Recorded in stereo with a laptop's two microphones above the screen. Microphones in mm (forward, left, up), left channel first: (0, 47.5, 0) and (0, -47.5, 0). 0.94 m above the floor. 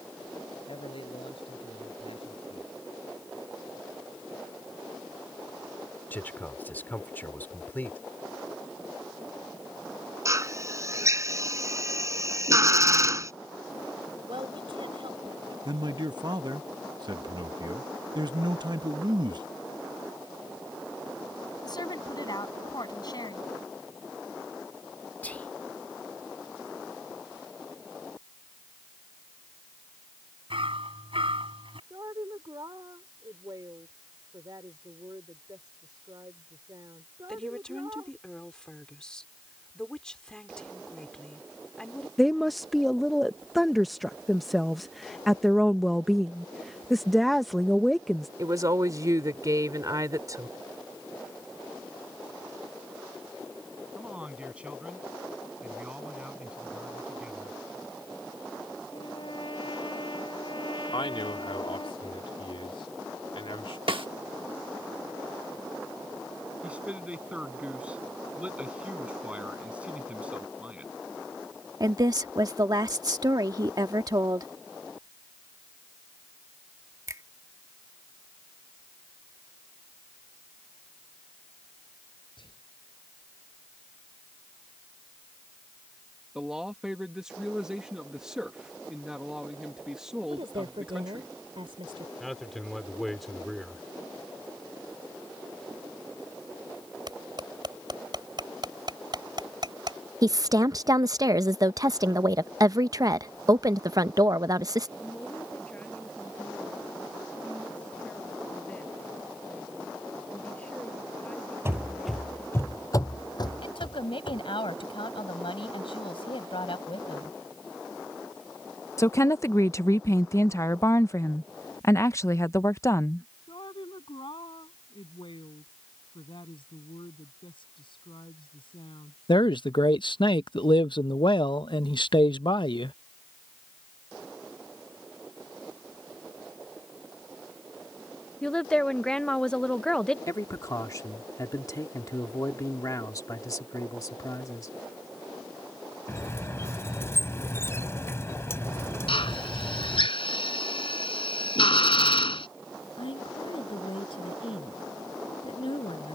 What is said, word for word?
Beverly launched into an impatient gait. Chichikov's discomfiture was complete. Well, we can't help it. Then, my dear father, said Pinocchio, there's no time to lose. The servant put it out, port and sherry. Darty McGraw, it wailed, for that is the word that best describes the sound. Then he returned to the Earl Fergus. The witch thanked him greatly, and would... They must be a little thunderstruck themselves at their own well-being. This dazzling awakens. It was always you that gave and I that took. Come along, dear children. And we all went out into the garden together. I know how obstinate he is, and I'm sure... He spitted a third goose, lit a huge fire, and seated himself by it. And this was the last story he ever told. The law favored this realization of the serf in not allowing him to be sold out of the country. Asked Mister Atherton led the way to the rear. He stamped down the stairs as though testing the weight of every tread, opened the front door without assistance. It took him maybe an hour to count all the money and jewels he had brought up with him. So Kenneth agreed to repaint the entire barn for him, and actually had the work done. Darty McGraw, it wailed. For that is the word that best describes the sound. There is the great snake that lives in the well, and he stays by you. You lived there when Grandma was a little girl, didn't you? Every precaution had been taken to avoid being roused by disagreeable surprises.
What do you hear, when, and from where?
0.7 s a man speaking: 75° left (ahead or behind)
6.1 s a man speaking: 20° left (ahead or behind)
10.2 s a drill: 35° right (ahead or behind)
14.3 s a woman speaking: 65° right (ahead or behind)
15.7 s a man speaking: 50° right (ahead or behind)
21.6 s a woman speaking: 45° left (ahead or behind)
25.2 s whispering: 15° left (ahead or behind)
30.5 s hammering: 70° right (ahead or behind)
31.9 s a woman speaking: 45° right (ahead or behind)
37.3 s a woman speaking: 10° left (ahead or behind)
42.2 s a woman speaking: centre (ahead or behind)
48.4 s a woman speaking: 40° right (ahead or behind)
54.0 s a man speaking: 15° right (ahead or behind)
58.9 s a trumpet: 60° left (ahead or behind)
60.9 s a man speaking: 70° left (ahead or behind)
63.9 s a snare drum: 70° right (ahead or behind)
66.6 s a man speaking: 15° right (ahead or behind)
71.8 s a woman speaking: 45° right (ahead or behind)
77.1 s a finger snap: 35° right (ahead or behind)
82.4 s whispering: 60° left (ahead or behind)
86.3 s a man speaking: 10° right (ahead or behind)
90.3 s a woman speaking: 75° right (ahead or behind)
92.2 s a man speaking: centre (ahead or behind)
97.1 s cutlery clinking: 55° right (ahead or behind)
100.2 s a woman speaking: 40° right (ahead or behind)
105.0 s a woman speaking: 15° left (ahead or behind)
111.7 s running footsteps: 30° right (ahead or behind); by 114.4 s 60° left (ahead or behind)
113.6 s a woman speaking: 70° left (ahead or behind)
119.0 s a woman speaking: 30° left (ahead or behind)
123.5 s a woman speaking: 65° left (ahead or behind)
129.3 s a man speaking: 60° left (ahead or behind)
138.4 s a woman speaking: 10° left (ahead or behind)
140.3 s a man speaking: 40° left (ahead or behind)
146.1 s a squeak: 30° left (ahead or behind)
149.1 s a drill: 70° left (ahead or behind)
153.0 s a woman speaking: 70° left (ahead or behind)